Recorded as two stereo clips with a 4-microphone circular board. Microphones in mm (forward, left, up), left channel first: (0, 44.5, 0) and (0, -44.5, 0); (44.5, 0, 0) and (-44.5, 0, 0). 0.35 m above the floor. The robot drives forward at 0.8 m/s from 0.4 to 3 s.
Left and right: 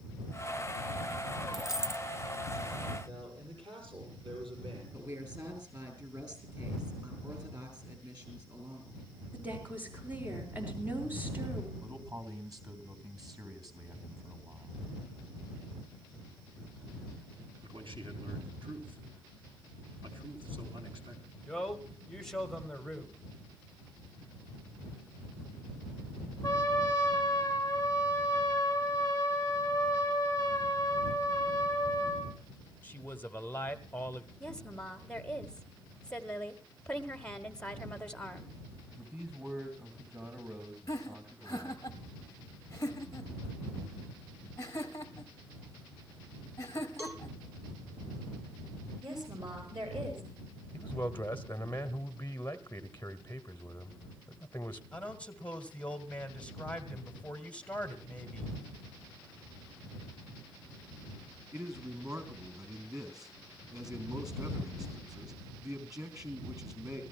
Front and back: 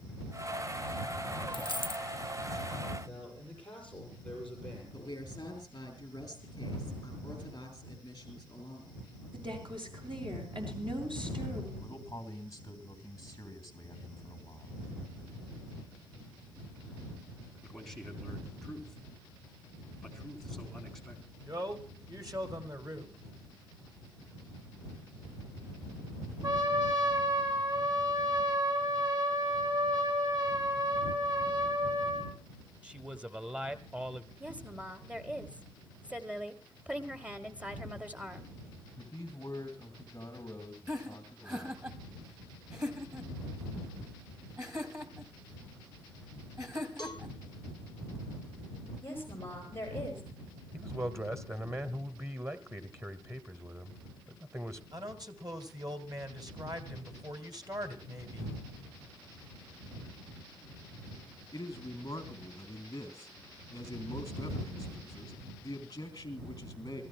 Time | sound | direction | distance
1.5 | a dropped coin | 5° right | 1.0 m
3.0 | a man speaking | 75° right | 8.5 m
4.9 | a woman speaking | 45° right | 5.5 m
9.3 | a woman speaking | 160° right | 6 m
11.8 | a man speaking | 50° right | 3 m
17.6 | a man speaking | 85° right | 3.5 m
21.5 | a man speaking | 175° left | 1.7 m
26.4 | a trumpet | 145° left | 3 m
32.8 | a man speaking | 120° left | 0.9 m
34.4 | a woman speaking | 150° left | 1.2 m
39.0 | a man speaking | 45° right | 2.5 m
40.9 | laughter | 140° left | 1.3 m
47.0 | a cowbell | 35° right | 1.8 m
49.0 | a woman speaking | 65° right | 7.5 m
50.7 | a man speaking | 145° left | 1.1 m
54.9 | a man speaking | 165° left | 1.7 m
61.5 | a man speaking | 45° right | 3 m